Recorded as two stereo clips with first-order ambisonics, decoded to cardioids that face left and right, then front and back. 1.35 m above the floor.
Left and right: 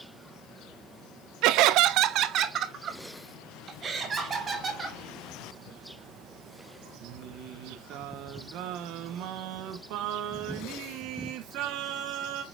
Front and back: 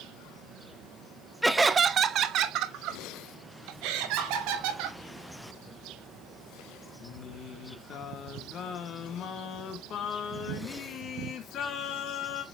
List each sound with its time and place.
1.4 s laughter: 90° right, 0.5 m; by 5.0 s 160° right, 2 m
7.0 s singing: 55° right, 1.1 m